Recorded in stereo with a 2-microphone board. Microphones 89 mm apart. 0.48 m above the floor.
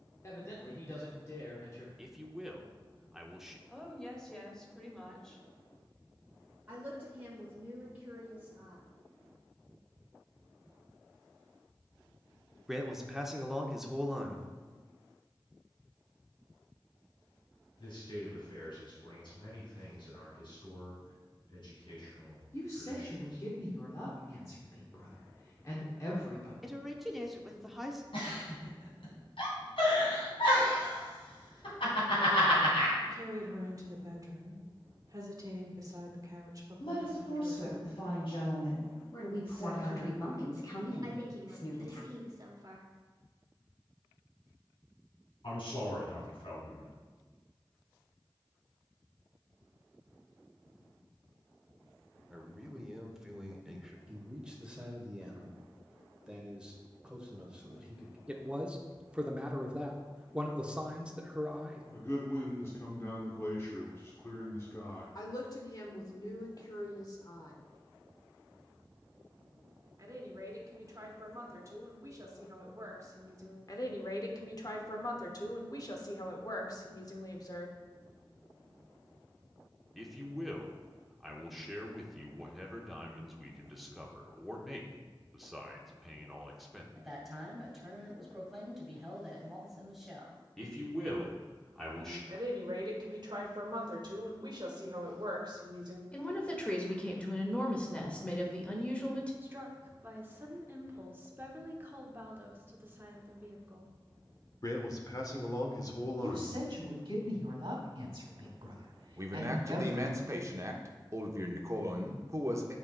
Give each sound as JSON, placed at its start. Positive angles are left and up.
{"t": 0.2, "sound": "a man speaking", "side_deg": 35, "distance_m": 1.3}
{"t": 2.0, "sound": "a man speaking", "side_deg": -5, "distance_m": 0.7}
{"t": 3.7, "sound": "a woman speaking", "side_deg": 5, "distance_m": 1.4}
{"t": 6.7, "sound": "a woman speaking", "side_deg": -15, "distance_m": 1.7}
{"t": 12.7, "sound": "a man speaking", "side_deg": -5, "distance_m": 0.7}
{"t": 17.8, "sound": "a man speaking", "side_deg": 65, "distance_m": 3.0}
{"t": 22.5, "sound": "a woman speaking", "side_deg": 35, "distance_m": 1.3}
{"t": 26.6, "sound": "a woman speaking", "side_deg": 0, "distance_m": 0.7}
{"t": 28.1, "sound": "a giggle", "side_deg": 80, "distance_m": 2.5}
{"t": 33.0, "sound": "a woman speaking", "side_deg": -40, "distance_m": 1.4}
{"t": 36.8, "sound": "a woman speaking", "side_deg": 75, "distance_m": 3.0}
{"t": 39.1, "sound": "a woman speaking", "side_deg": 45, "distance_m": 2.0}
{"t": 41.0, "sound": "a woman speaking", "side_deg": -40, "distance_m": 1.6}
{"t": 45.4, "sound": "a man speaking", "side_deg": 75, "distance_m": 3.0}
{"t": 52.3, "sound": "a man speaking", "side_deg": -5, "distance_m": 1.1}
{"t": 54.1, "sound": "a man speaking", "side_deg": -10, "distance_m": 1.7}
{"t": 58.3, "sound": "a man speaking", "side_deg": -10, "distance_m": 0.7}
{"t": 61.9, "sound": "a man speaking", "side_deg": 30, "distance_m": 1.1}
{"t": 65.2, "sound": "a woman speaking", "side_deg": 45, "distance_m": 1.1}
{"t": 70.0, "sound": "a woman speaking", "side_deg": -40, "distance_m": 1.1}
{"t": 73.7, "sound": "a woman speaking", "side_deg": 45, "distance_m": 1.0}
{"t": 80.0, "sound": "a man speaking", "side_deg": 0, "distance_m": 0.8}
{"t": 87.0, "sound": "a man speaking", "side_deg": 0, "distance_m": 2.5}
{"t": 90.6, "sound": "a man speaking", "side_deg": 5, "distance_m": 1.3}
{"t": 92.3, "sound": "a woman speaking", "side_deg": -55, "distance_m": 1.4}
{"t": 96.1, "sound": "a woman speaking", "side_deg": 15, "distance_m": 1.3}
{"t": 99.4, "sound": "a woman speaking", "side_deg": -25, "distance_m": 1.0}
{"t": 104.6, "sound": "a man speaking", "side_deg": 40, "distance_m": 1.0}
{"t": 106.2, "sound": "a woman speaking", "side_deg": -50, "distance_m": 2.0}
{"t": 109.2, "sound": "a man speaking", "side_deg": -35, "distance_m": 0.8}